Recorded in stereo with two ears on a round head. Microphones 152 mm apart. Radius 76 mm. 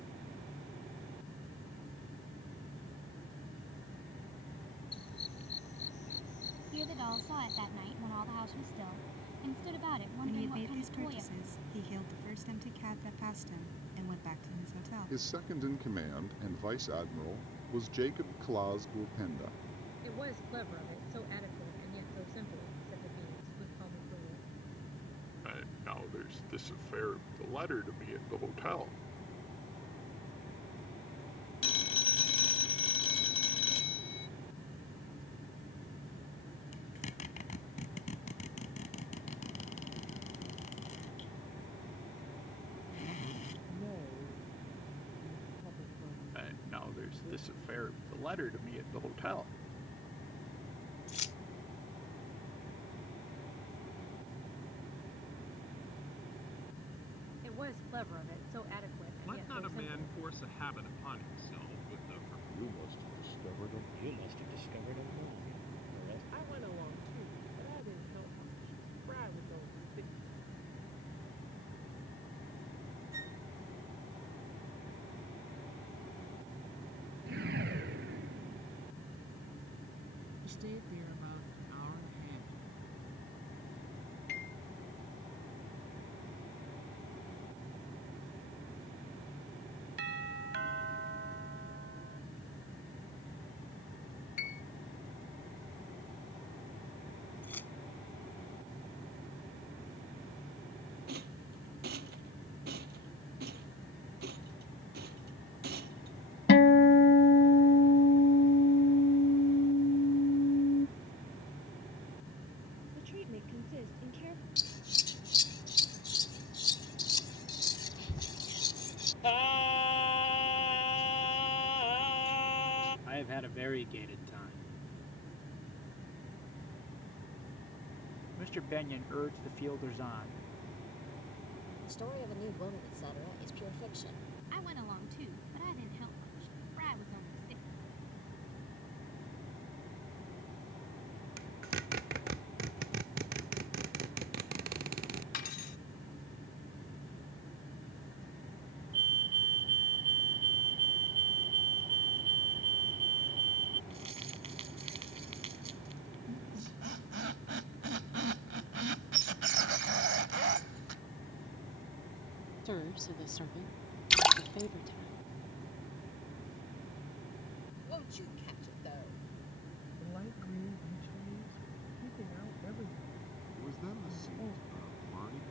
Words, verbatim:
Here the doll saw it that night when all the house was still, and stood about it wondering what kind of toy it was. When he had made these purchases, he hailed the first empty cab that passed him and went back to his hotel. His second-in-command and vice-admiral was Jacob Claus Gulpenda. It was clever of it, so adequate and yet so simple, said the Phoenix with calm approval. And now there's this affair of the letter to me at the hotel. And now there's this affair of the letter to me at the hotel. It was clever of it, so adequate and yet so simple. Let not a man force a habit upon himself with the... You must have discovered him. You must have discovered him, both of you. Or else... I went along too, but I didn't help much. Brad was only six. He stayed there about an hour and a half. The treatment consists in careful... I have had a variegated time. Mister Benyon urged the fielders on. The story of a nude woman, et cetera is pure fiction. I went along too, but I didn't help much. Brad was only six. Sir, said the servant, the favor time. Won't you catch it, though? The light green beach waves were creeping out everywhere. Was that the scene of a party?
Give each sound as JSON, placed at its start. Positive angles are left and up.
{"t": 4.9, "sound": "a dog barking", "side_deg": 35}
{"t": 6.7, "sound": "a woman speaking", "side_deg": -30}
{"t": 10.2, "sound": "a woman speaking", "side_deg": -40}
{"t": 15.1, "sound": "a man speaking", "side_deg": -20}
{"t": 20.0, "sound": "a woman speaking", "side_deg": -25}
{"t": 25.4, "sound": "a man speaking", "side_deg": -5}
{"t": 31.6, "sound": "a phone ringing", "side_deg": 35}
{"t": 36.7, "sound": "a zipper", "side_deg": 45}
{"t": 43.7, "sound": "a woman speaking", "side_deg": -5}
{"t": 46.3, "sound": "a man speaking", "side_deg": -5}
{"t": 51.1, "sound": "keys jangling", "side_deg": 40}
{"t": 57.4, "sound": "a woman speaking", "side_deg": -20}
{"t": 59.2, "sound": "a man speaking", "side_deg": 10}
{"t": 62.5, "sound": "a man speaking", "side_deg": 20}
{"t": 64.0, "sound": "a man speaking", "side_deg": -60}
{"t": 66.3, "sound": "a woman speaking", "side_deg": -65}
{"t": 73.1, "sound": "a flute", "side_deg": -20}
{"t": 77.3, "sound": "a whoosh", "side_deg": -65}
{"t": 80.4, "sound": "a woman speaking", "side_deg": -70}
{"t": 84.3, "sound": "a piano", "side_deg": 65}
{"t": 90.0, "sound": "a doorbell", "side_deg": -70}
{"t": 94.4, "sound": "a piano", "side_deg": 45}
{"t": 97.4, "sound": "keys jangling", "side_deg": 10}
{"t": 101.1, "sound": "a rattle", "side_deg": -60}
{"t": 106.5, "sound": "a guitar", "side_deg": 65}
{"t": 113.0, "sound": "a woman speaking", "side_deg": -45}
{"t": 114.6, "sound": "scissors", "side_deg": 25}
{"t": 119.2, "sound": "singing", "side_deg": 35}
{"t": 123.1, "sound": "a man speaking", "side_deg": 10}
{"t": 128.4, "sound": "a man speaking", "side_deg": 15}
{"t": 131.9, "sound": "a woman speaking", "side_deg": 30}
{"t": 134.5, "sound": "a woman speaking", "side_deg": -50}
{"t": 141.4, "sound": "a zipper", "side_deg": -55}
{"t": 145.3, "sound": "cutlery clinking", "side_deg": 50}
{"t": 148.9, "sound": "a fire alarm", "side_deg": -60}
{"t": 153.9, "sound": "keys jangling", "side_deg": -35}
{"t": 156.3, "sound": "a squeak", "side_deg": -75}
{"t": 162.7, "sound": "a woman speaking", "side_deg": 25}
{"t": 164.1, "sound": "a splash", "side_deg": 5}
{"t": 167.8, "sound": "a woman speaking", "side_deg": 40}
{"t": 170.0, "sound": "a woman speaking", "side_deg": 10}
{"t": 173.6, "sound": "a man speaking", "side_deg": 0}